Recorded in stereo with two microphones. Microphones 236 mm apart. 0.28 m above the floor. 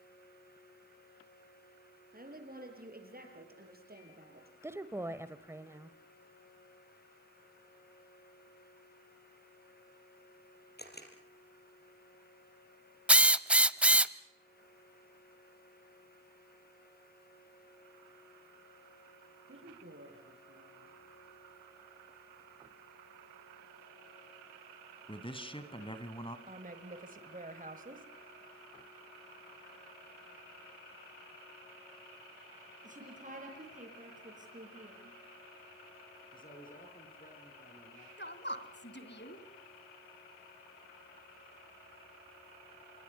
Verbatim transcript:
I only wanted you exactly to understand about it. Did her boy ever pray now? With this ship and everyone else. Our magnificent warehouses. It should be tied up in paper to exclude you. As I was often threatened by my... Draw lots, do you?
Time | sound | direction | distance
2.1 | a woman speaking | 40° right (ahead or behind) | 5.5 m
4.6 | a woman speaking | 10° right (ahead or behind) | 0.9 m
10.8 | a camera shutter | 45° left (ahead or behind) | 4.5 m
13.1 | a drill | 5° right (ahead or behind) | 0.6 m
19.5 | a woman speaking | 65° right (ahead or behind) | 7 m
25.1 | a man speaking | 20° left (ahead or behind) | 2.0 m
26.5 | a woman speaking | 35° right (ahead or behind) | 1.8 m
32.8 | a woman speaking | 35° right (ahead or behind) | 8.5 m
36.3 | a man speaking | 35° left (ahead or behind) | 5.5 m
38.2 | a woman speaking | 50° left (ahead or behind) | 2.5 m